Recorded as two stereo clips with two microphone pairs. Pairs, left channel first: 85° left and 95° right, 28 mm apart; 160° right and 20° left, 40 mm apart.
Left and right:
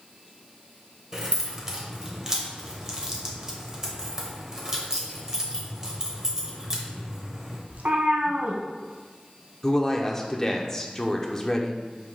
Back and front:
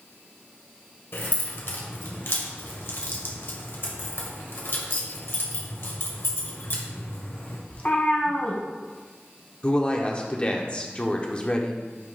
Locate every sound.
1.1 s keys jangling: 165° right, 1.4 m
7.7 s a cat meowing: 110° right, 1.0 m
9.6 s a woman speaking: 150° left, 1.0 m